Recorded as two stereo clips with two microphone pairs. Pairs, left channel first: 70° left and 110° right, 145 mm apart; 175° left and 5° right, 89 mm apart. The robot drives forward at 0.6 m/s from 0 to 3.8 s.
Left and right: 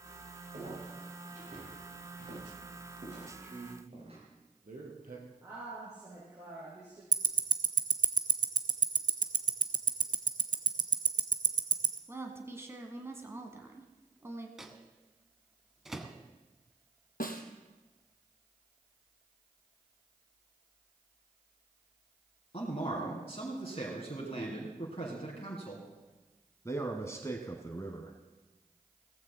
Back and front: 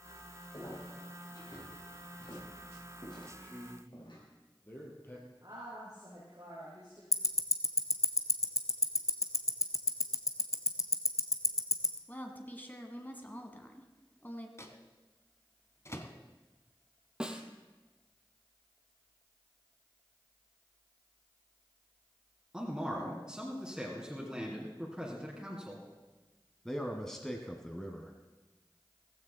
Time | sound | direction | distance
0.5 | footsteps | 135° right | 7.5 m
3.4 | a man speaking | 115° right | 3.5 m
5.4 | a woman speaking | 50° right | 4 m
7.1 | ticking | 135° right | 1.0 m
12.1 | a woman speaking | 150° right | 1.5 m
14.6 | a microwave | 170° left | 1.0 m
17.2 | a snare drum | 75° left | 1.3 m
22.5 | a man speaking | 75° left | 2 m
26.6 | a man speaking | 100° left | 1.2 m